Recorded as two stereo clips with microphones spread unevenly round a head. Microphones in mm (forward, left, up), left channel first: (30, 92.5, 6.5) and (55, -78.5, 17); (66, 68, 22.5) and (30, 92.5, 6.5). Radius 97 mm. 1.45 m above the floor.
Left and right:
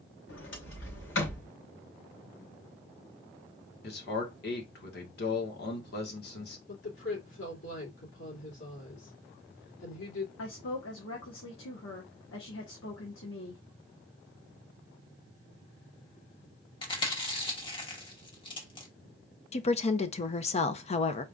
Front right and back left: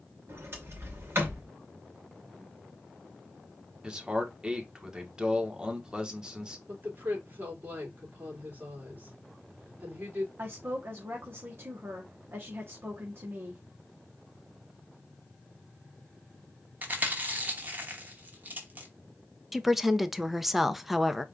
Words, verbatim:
His heart ached with a dull, unpleasant sensation. But the print fell blank upon his eyes, and he did. I spoke as recklessly to her as she had spoken to me. She pretended to herself, however,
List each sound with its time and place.
0.3 s a sliding door: 110° left, 2.5 m
3.8 s a man speaking: 75° left, 1.5 m
6.7 s a woman speaking: 100° left, 3 m
10.4 s a woman speaking: 115° left, 1.1 m
16.8 s chewing: 105° left, 1.1 m
19.5 s a woman speaking: 50° left, 0.7 m